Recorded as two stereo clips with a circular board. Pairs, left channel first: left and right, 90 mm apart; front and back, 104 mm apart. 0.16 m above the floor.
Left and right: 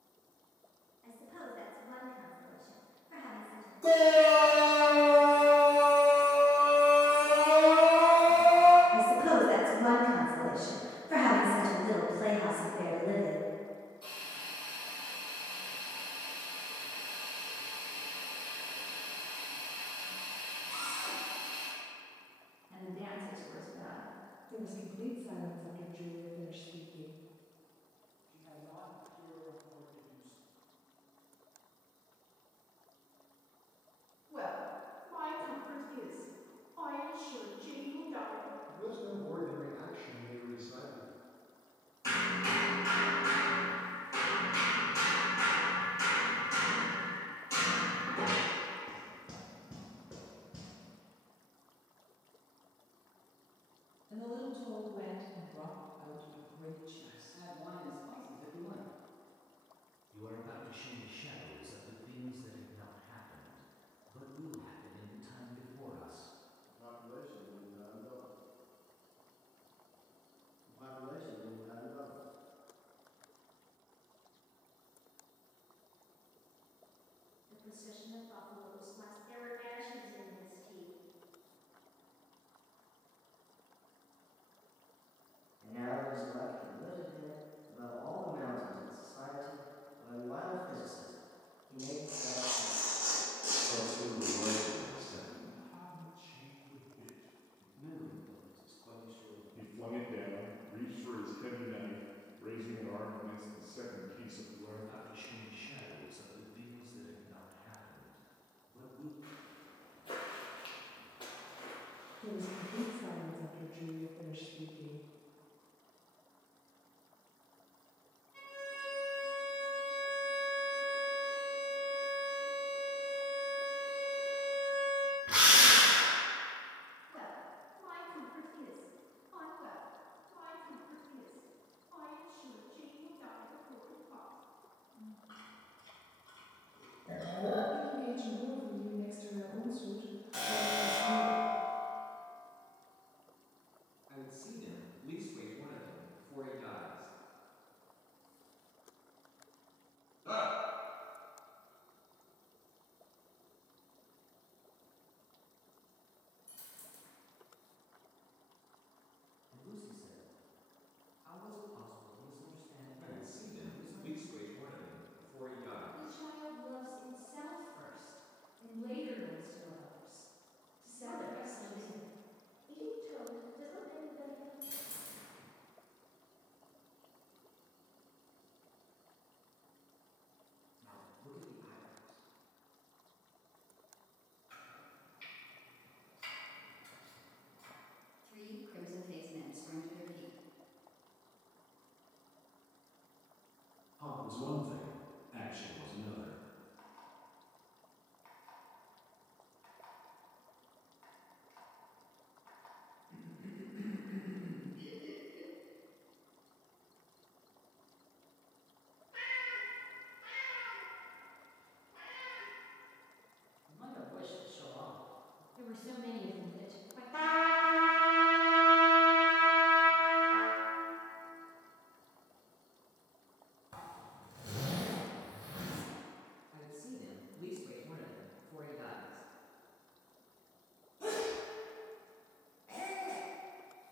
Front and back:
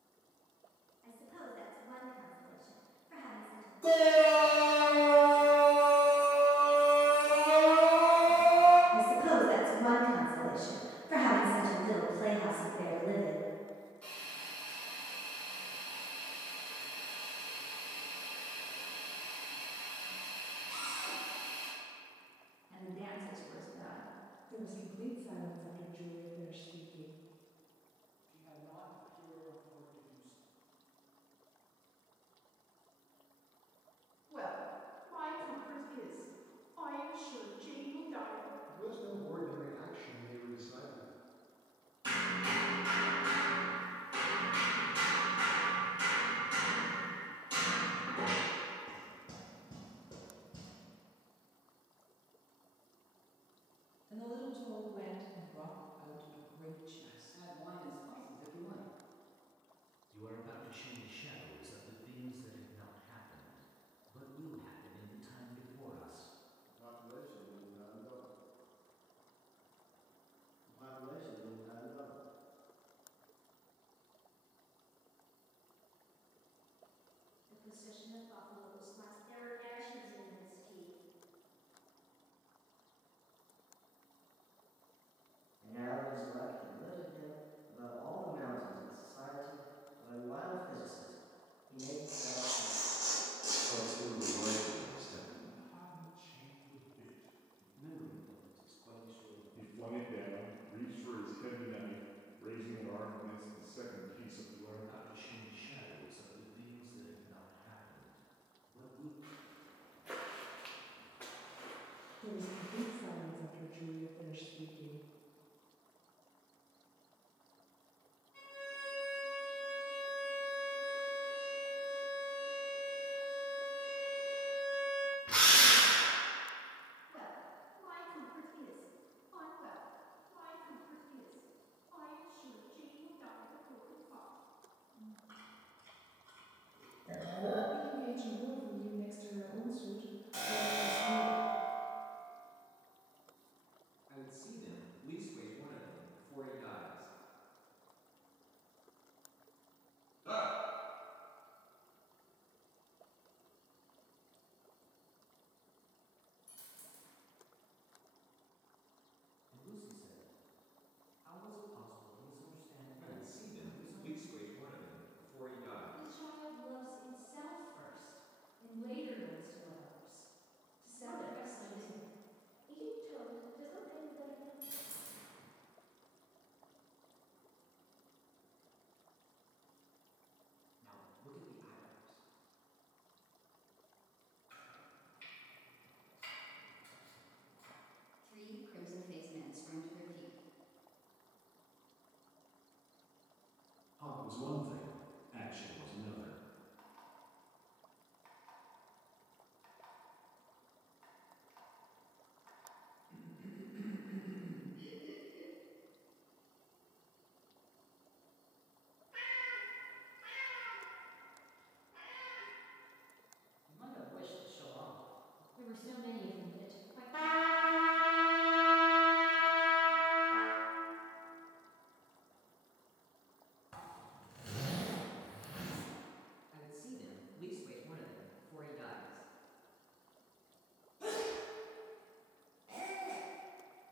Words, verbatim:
I suppose that's one consolation for having such a... I suppose that's one consolation for having such a little playhouse affair to live in. And the dancers were done. There was complete silence after Julia finished speaking. He had not pure report to do so. Well, my comfort is, I am sure Jane will die. It was no ordinary action they recited. And the little toad went and brought out a great chest. Add wine and spices if you like. You are about to show the shadows of the things that have not happened, but will happen in the time before us. The population will not know. The population will not know. The procession of buffaloes must there are ashes in his teeth. And now there is left to lift him above all the mountains in the society of a wild physicist. He made himself so through the world understanding. How much changed with it? Memory bullets quite straight. He flung it down, reached for his heavy knife, raising an arm against the second piece of the arm. About to show the shadows of the things that have not happened. What will... There was complete silence after Julia finished speaking. Crimson-faced men sprang to their feet. Talk was one thing, action was another. You might have wished to show off. There were so many of them that it took quite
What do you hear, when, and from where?
1.0 s a woman speaking: 165° left, 1.0 m; by 3.7 s 70° left, 1.6 m
3.8 s a shout: 50° left, 1.9 m
8.9 s a woman speaking: 30° left, 1.6 m
14.0 s a hiss: 75° left, 1.5 m
20.7 s a cupboard door: 110° left, 1.9 m
22.7 s a woman speaking: 95° right, 1.5 m
24.5 s a woman speaking: 20° right, 1.1 m
28.3 s a man speaking: 155° left, 1.2 m
34.3 s a woman speaking: 110° right, 1.2 m
38.7 s a man speaking: 130° right, 1.3 m
42.0 s hammering: 140° left, 1.4 m
48.9 s knocking: 15° right, 1.1 m
54.1 s a woman speaking: 95° left, 1.8 m
57.3 s a man speaking: 25° left, 1.5 m
60.1 s a man speaking: 110° right, 1.0 m
66.7 s a man speaking: 30° left, 1.9 m
70.7 s a man speaking: 30° left, 1.3 m
77.5 s a woman speaking: 60° left, 1.3 m
79.3 s a woman speaking: 25° left, 1.3 m
85.6 s a man speaking: 170° right, 1.9 m
91.8 s tearing paper: 145° right, 0.7 m
93.7 s a man speaking: 140° left, 1.6 m
95.3 s a man speaking: 65° right, 1.2 m
97.8 s a man speaking: 145° left, 1.1 m
99.5 s a man speaking: 25° right, 1.2 m
104.5 s a man speaking: 160° right, 1.9 m
109.2 s footsteps: 135° left, 0.9 m; by 113.0 s 45° left, 1.8 m
112.2 s a woman speaking: 140° left, 1.6 m
118.3 s a violin: 15° left, 1.2 m
125.3 s a drill: 50° right, 0.7 m
127.1 s a woman speaking: 15° right, 1.4 m
129.6 s a woman speaking: 50° left, 1.5 m
135.3 s chewing: 120° left, 0.6 m
137.7 s a woman speaking: 40° left, 1.2 m
140.3 s an alarm: 165° right, 1.2 m
144.1 s a man speaking: 20° left, 1.1 m
150.2 s a shout: 45° left, 1.6 m
156.5 s a dropped coin: 40° left, 0.6 m
159.5 s a man speaking: 20° left, 1.8 m
163.0 s a man speaking: 125° right, 1.3 m
165.9 s a woman speaking: 20° left, 1.9 m
171.0 s a woman speaking: 50° left, 2.0 m
174.6 s a dropped coin: 135° right, 0.7 m
180.8 s a man speaking: 110° right, 1.3 m
184.5 s chopping: 30° left, 1.8 m
188.2 s a woman speaking: 125° right, 1.0 m
194.0 s a man speaking: 135° left, 1.3 m
196.8 s an alarm clock: 120° left, 0.8 m
203.1 s a cough: 95° left, 1.9 m
204.8 s laughter: 15° left, 1.9 m
209.1 s a cat meowing: 100° left, 1.4 m
213.7 s a man speaking: 135° left, 1.1 m
215.6 s a woman speaking: 10° right, 1.8 m
217.1 s a trumpet: 30° left, 0.8 m
223.7 s a zipper: 80° right, 0.8 m
226.5 s a man speaking: 80° right, 1.2 m
231.0 s a sneeze: 65° left, 1.2 m
232.7 s a squeak: 150° left, 1.1 m